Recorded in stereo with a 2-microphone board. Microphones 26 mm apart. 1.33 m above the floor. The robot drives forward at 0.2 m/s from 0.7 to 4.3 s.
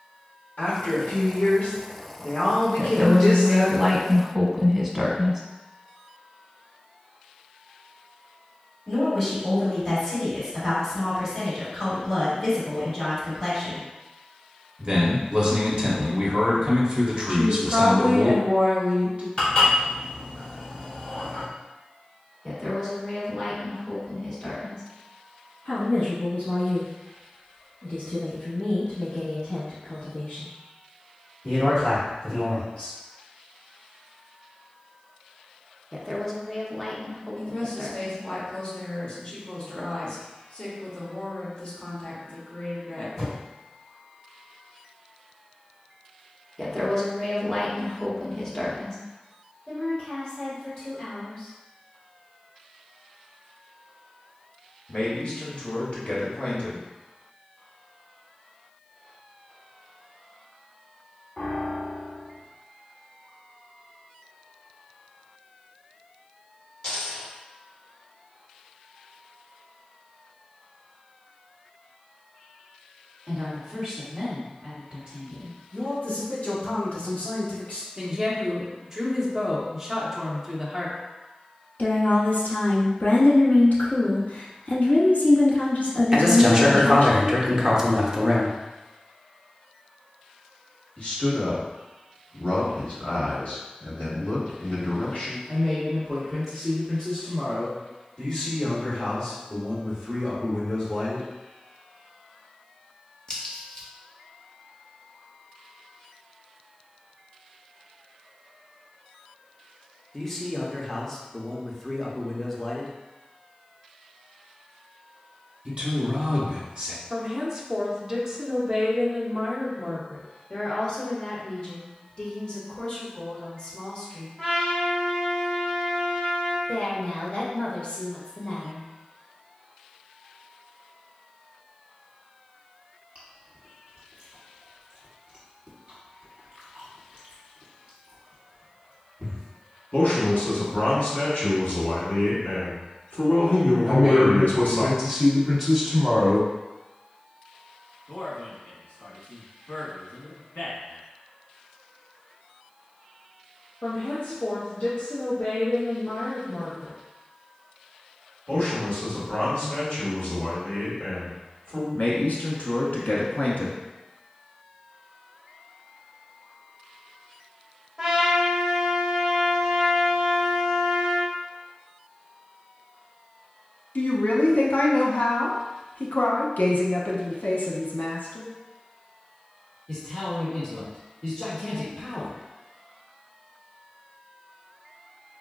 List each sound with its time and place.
0.6 s a woman speaking: 80° left, 2.0 m; by 3.8 s 65° left (ahead or behind), 2 m
2.8 s a woman speaking: 10° right (ahead or behind), 0.7 m; by 5.4 s 15° right (ahead or behind), 0.5 m
8.9 s a woman speaking: 15° left (ahead or behind), 1.8 m
14.8 s a man speaking: 35° right (ahead or behind), 0.9 m
17.3 s a woman speaking: 45° right (ahead or behind), 0.8 m
19.4 s dishes clattering: 25° left (ahead or behind), 1.5 m
22.4 s a woman speaking: 10° left (ahead or behind), 1.7 m
25.6 s a woman speaking: 65° left (ahead or behind), 1.1 m
31.4 s a man speaking: 30° left (ahead or behind), 1.7 m
35.9 s a woman speaking: 5° left (ahead or behind), 0.7 m
37.4 s a woman speaking: 30° left (ahead or behind), 0.9 m
43.2 s a whoosh: 10° left (ahead or behind), 1.8 m
46.6 s a woman speaking: 15° left (ahead or behind), 0.9 m
49.7 s a woman speaking: 30° left (ahead or behind), 1.9 m
54.9 s a man speaking: 45° left (ahead or behind), 0.9 m
61.4 s a piano: 30° left (ahead or behind), 1.3 m
66.8 s a dropped coin: 15° left (ahead or behind), 1.8 m
73.3 s a woman speaking: 15° right (ahead or behind), 1.0 m
75.7 s a man speaking: 60° left (ahead or behind), 1.2 m
78.0 s a woman speaking: 15° right (ahead or behind), 0.6 m
81.8 s a woman speaking: 70° left (ahead or behind), 0.8 m
86.1 s a man speaking: 25° right (ahead or behind), 0.6 m
91.0 s a man speaking: 45° left (ahead or behind), 1.4 m
95.5 s a man speaking: 5° left (ahead or behind), 1.1 m
98.2 s a man speaking: 25° left (ahead or behind), 1.4 m
103.3 s a crack: 30° left (ahead or behind), 0.7 m
110.1 s a man speaking: 10° left (ahead or behind), 0.6 m
115.7 s a man speaking: 45° right (ahead or behind), 1.0 m
117.1 s a woman speaking: 20° right (ahead or behind), 0.6 m
120.5 s a woman speaking: 30° left (ahead or behind), 1.0 m
124.4 s a trumpet: 40° left (ahead or behind), 1.4 m
126.7 s a woman speaking: 45° left (ahead or behind), 0.9 m
133.2 s chewing: 40° right (ahead or behind), 1.2 m
139.9 s a man speaking: 65° left (ahead or behind), 1.3 m
143.8 s a man speaking: 5° left (ahead or behind), 1.3 m
148.1 s a man speaking: 70° left (ahead or behind), 1.1 m
153.8 s a woman speaking: 60° left (ahead or behind), 0.8 m
158.5 s a man speaking: 40° left (ahead or behind), 1.9 m
161.9 s a man speaking: 80° left, 0.8 m
168.0 s a trumpet: 20° right (ahead or behind), 0.8 m
173.9 s a woman speaking: 70° left (ahead or behind), 0.6 m
179.9 s a man speaking: 15° left (ahead or behind), 1.3 m